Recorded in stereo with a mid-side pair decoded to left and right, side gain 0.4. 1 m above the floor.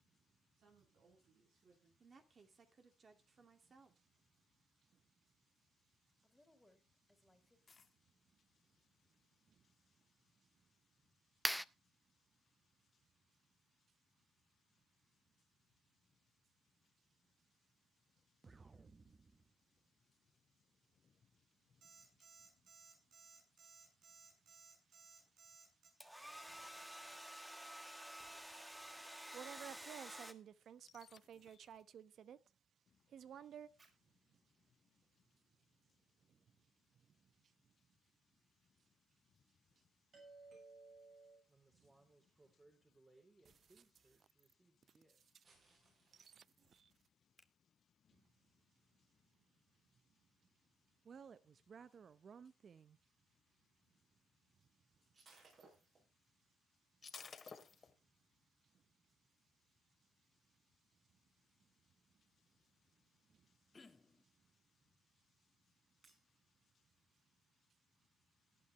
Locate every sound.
0.6 s a woman speaking: 70° right, 8.5 m; by 1.9 s 65° right, 9.5 m
2.0 s a woman speaking: 45° right, 2.5 m
6.2 s a woman speaking: 10° left, 3 m
7.7 s a dropped coin: 40° left, 1.1 m
11.4 s a clap: straight ahead, 0.5 m
18.4 s an explosion: 30° right, 0.9 m
21.8 s an alarm clock: 70° right, 5 m
26.0 s a hair dryer: 10° right, 1.5 m
29.3 s a woman speaking: 65° right, 0.9 m
33.8 s a zipper: 35° right, 6 m
40.1 s a doorbell: 60° right, 7 m
41.5 s a man speaking: 25° right, 3.5 m
45.4 s footsteps: 50° right, 8.5 m
47.4 s a finger snap: 15° left, 1.2 m
51.0 s a woman speaking: 50° right, 0.7 m
55.1 s breaking glass: 55° right, 8.5 m
57.0 s breaking glass: 45° left, 1.9 m
63.7 s throat clearing: 30° left, 1.9 m
66.0 s breaking glass: 50° right, 6.5 m